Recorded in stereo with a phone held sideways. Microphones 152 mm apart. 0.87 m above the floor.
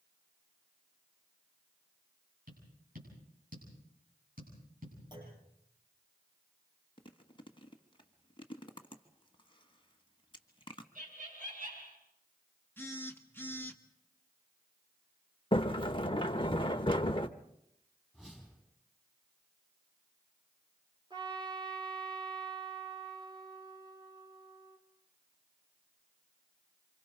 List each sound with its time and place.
2.5 s tapping: 70° right (ahead or behind), 9 m
5.1 s a clunk: 30° right (ahead or behind), 9 m
7.0 s chewing: 35° left (ahead or behind), 1.4 m
10.9 s laughter: 60° right (ahead or behind), 8 m
12.8 s a phone buzzing: 15° left (ahead or behind), 1.3 m
15.5 s a sliding door: 35° left (ahead or behind), 0.8 m
18.1 s a whoosh: 5° right (ahead or behind), 4 m
21.1 s a trumpet: 30° right (ahead or behind), 2.5 m